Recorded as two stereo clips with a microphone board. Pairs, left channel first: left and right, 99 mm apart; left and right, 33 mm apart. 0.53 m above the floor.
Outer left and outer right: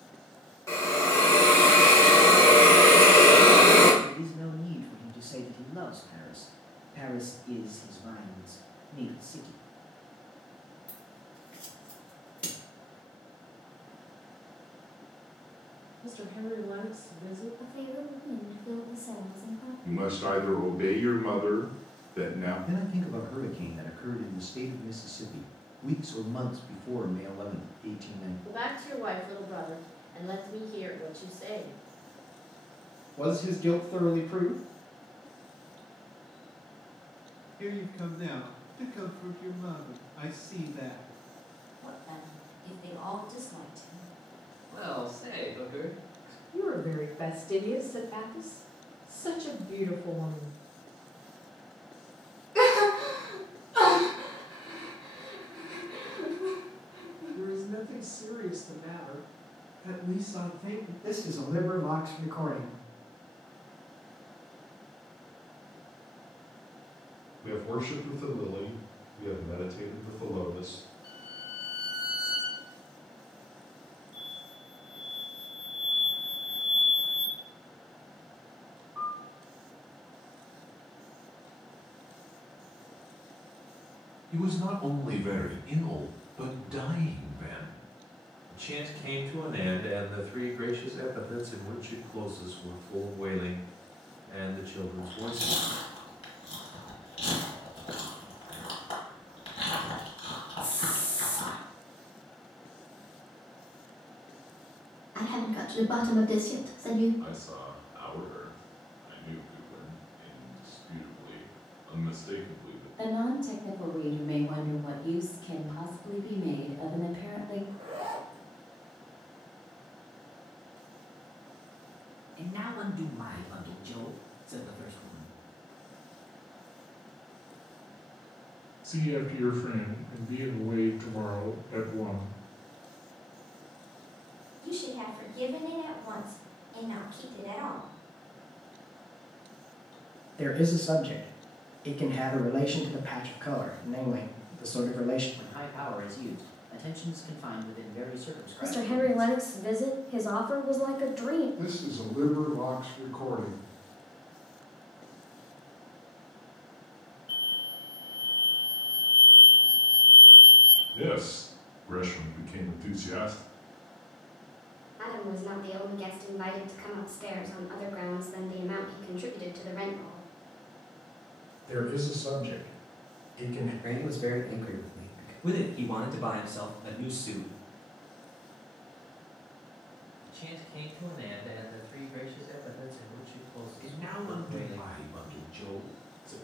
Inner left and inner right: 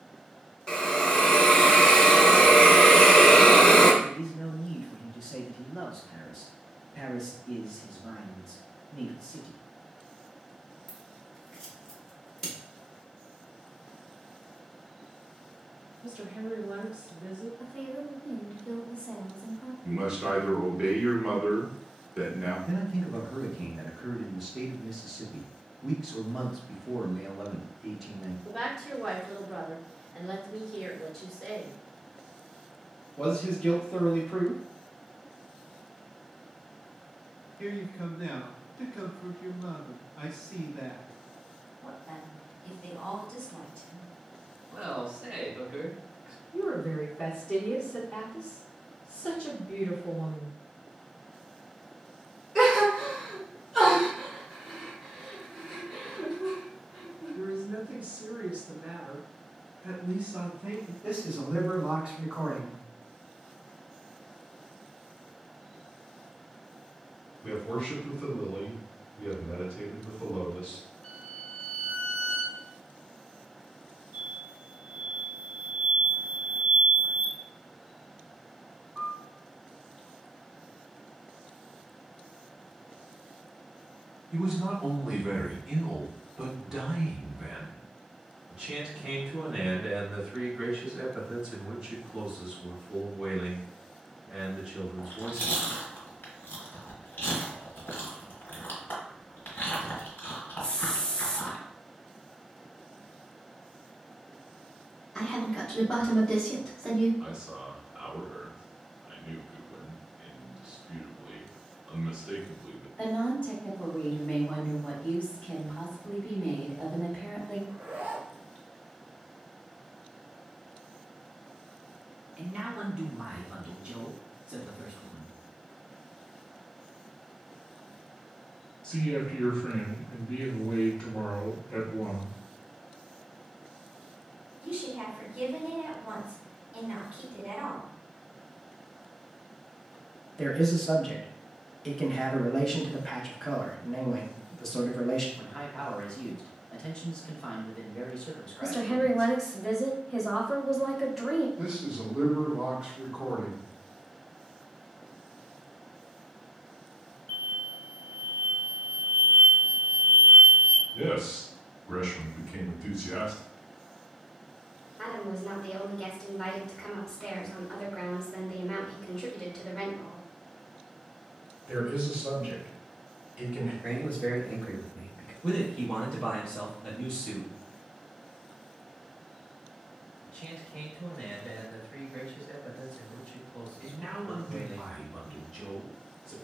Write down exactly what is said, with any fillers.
There is no need for him to say that he loves Paris. Paris is his mind's native city. Mister Henry Lennox to visit. A favorable wind filled the sails and puffed. You must either obey your mother, that now... Then I think of a hurricane that occurred in the state of Mississippi, weeks or months before May eleventh, eighteen ninety. Go back to your wife, little brother, and let me hear what you say. Was his guilt thoroughly proved? Here you've come now to comfort your mother. I see that. What then, if they all disliked him? Well, say, Booker. You are very fastidious, said Athos. Such a beautiful woman. There is nothing serious the matter. At least I think this is a LibriVox recording. We have worshipped with the lily. We have meditated with the lotus. He was not only very ill, but dying then. The chant came to an end, and the three gracious epithets in which it closes were full of wailing and the children's voices. I haven't got to the bottom of this yet, said you? I saw our. I knew we were indisputably, unmistakably. A non-technical reader may wonder what use can possibly be made of an apparently... And now undo my bundle, Joe, said the first woman. See after your friend and be in the way tomorrow at one. You should have forgiven it at once and not keep it at all. There is a subject. It can have a relation to the patch of color, namely, the sort of relation when high power is used. Attention is confined within very circumscribed. Mister Henry Lennox's visit, his offer was like a dream. This is a LibriVox recording. Yes, Gresham became enthusiastic. Adam was not the only guest invited to come upstairs on other grounds than the amount he contributed to the rent roll. There is a subject. It can... Granny was very angry with me. With it, he wanted to buy himself a new suit. The chant came to an end, and the three gracious epithets in which it closed... Is now one thing by bundle, Joe.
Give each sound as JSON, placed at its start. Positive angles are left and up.
{"t": 0.7, "sound": "a hiss", "side_deg": 30, "distance_m": 0.8}
{"t": 4.0, "sound": "a man speaking", "side_deg": 10, "distance_m": 0.7}
{"t": 10.9, "sound": "scissors", "side_deg": 10, "distance_m": 1.0}
{"t": 16.0, "sound": "a woman speaking", "side_deg": -30, "distance_m": 1.0}
{"t": 17.6, "sound": "a woman speaking", "side_deg": 30, "distance_m": 0.7}
{"t": 19.8, "sound": "a man speaking", "side_deg": -15, "distance_m": 0.8}
{"t": 22.7, "sound": "a man speaking", "side_deg": 5, "distance_m": 0.7}
{"t": 28.4, "sound": "a woman speaking", "side_deg": 15, "distance_m": 1.0}
{"t": 33.2, "sound": "a man speaking", "side_deg": 20, "distance_m": 0.7}
{"t": 37.6, "sound": "a man speaking", "side_deg": 10, "distance_m": 0.6}
{"t": 41.8, "sound": "a woman speaking", "side_deg": 25, "distance_m": 1.1}
{"t": 44.7, "sound": "a man speaking", "side_deg": -30, "distance_m": 1.0}
{"t": 46.5, "sound": "a woman speaking", "side_deg": 30, "distance_m": 0.9}
{"t": 52.5, "sound": "a gasp", "side_deg": 5, "distance_m": 1.2}
{"t": 57.4, "sound": "a woman speaking", "side_deg": -45, "distance_m": 1.3}
{"t": 61.0, "sound": "a man speaking", "side_deg": -25, "distance_m": 1.4}
{"t": 67.4, "sound": "a man speaking", "side_deg": 35, "distance_m": 1.6}
{"t": 71.0, "sound": "a violin", "side_deg": 35, "distance_m": 0.6}
{"t": 74.1, "sound": "an explosion", "side_deg": 70, "distance_m": 1.1}
{"t": 79.0, "sound": "a piano", "side_deg": -25, "distance_m": 0.8}
{"t": 84.3, "sound": "a man speaking", "side_deg": -10, "distance_m": 1.0}
{"t": 88.5, "sound": "a man speaking", "side_deg": -25, "distance_m": 1.2}
{"t": 95.0, "sound": "chewing", "side_deg": 80, "distance_m": 1.2}
{"t": 100.6, "sound": "a hiss", "side_deg": 25, "distance_m": 0.7}
{"t": 105.2, "sound": "a woman speaking", "side_deg": 20, "distance_m": 1.1}
{"t": 107.2, "sound": "a man speaking", "side_deg": -25, "distance_m": 0.9}
{"t": 113.0, "sound": "a woman speaking", "side_deg": 45, "distance_m": 1.5}
{"t": 117.7, "sound": "a zipper", "side_deg": -75, "distance_m": 0.6}
{"t": 122.4, "sound": "a man speaking", "side_deg": -25, "distance_m": 1.3}
{"t": 128.8, "sound": "a man speaking", "side_deg": 25, "distance_m": 0.8}
{"t": 134.6, "sound": "a woman speaking", "side_deg": -35, "distance_m": 1.2}
{"t": 140.4, "sound": "a man speaking", "side_deg": 10, "distance_m": 0.7}
{"t": 145.4, "sound": "a man speaking", "side_deg": 25, "distance_m": 0.7}
{"t": 148.6, "sound": "a woman speaking", "side_deg": 0, "distance_m": 0.7}
{"t": 151.6, "sound": "a man speaking", "side_deg": -20, "distance_m": 1.1}
{"t": 157.3, "sound": "an explosion", "side_deg": 55, "distance_m": 0.5}
{"t": 160.9, "sound": "a man speaking", "side_deg": 0, "distance_m": 1.6}
{"t": 165.0, "sound": "a woman speaking", "side_deg": 15, "distance_m": 1.3}
{"t": 171.7, "sound": "a man speaking", "side_deg": -35, "distance_m": 1.2}
{"t": 173.8, "sound": "a man speaking", "side_deg": 40, "distance_m": 1.3}
{"t": 175.4, "sound": "a man speaking", "side_deg": 35, "distance_m": 1.3}
{"t": 180.2, "sound": "a man speaking", "side_deg": 40, "distance_m": 1.3}
{"t": 183.8, "sound": "a man speaking", "side_deg": 5, "distance_m": 1.4}